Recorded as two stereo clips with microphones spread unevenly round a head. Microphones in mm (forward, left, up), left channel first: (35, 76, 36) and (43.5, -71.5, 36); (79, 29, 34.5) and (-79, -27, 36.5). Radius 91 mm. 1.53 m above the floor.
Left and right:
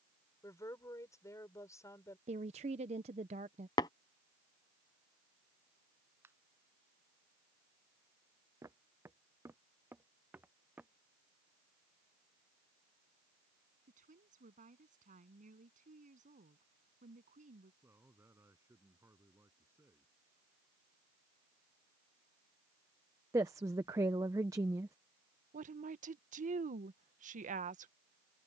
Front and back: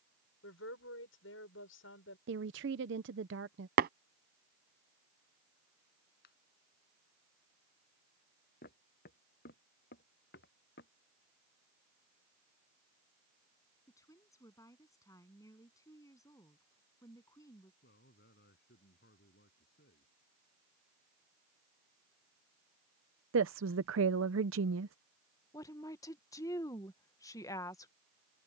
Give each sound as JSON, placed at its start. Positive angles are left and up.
{"t": 0.4, "sound": "a woman speaking", "azimuth_deg": 25}
{"t": 2.3, "sound": "a woman speaking", "azimuth_deg": -140}
{"t": 3.8, "sound": "tapping", "azimuth_deg": 160}
{"t": 6.2, "sound": "a finger snap", "azimuth_deg": -10}
{"t": 8.6, "sound": "footsteps", "azimuth_deg": -20}
{"t": 13.9, "sound": "a woman speaking", "azimuth_deg": -50}
{"t": 17.8, "sound": "a man speaking", "azimuth_deg": -15}
{"t": 23.3, "sound": "a woman speaking", "azimuth_deg": -160}
{"t": 25.5, "sound": "a woman speaking", "azimuth_deg": -50}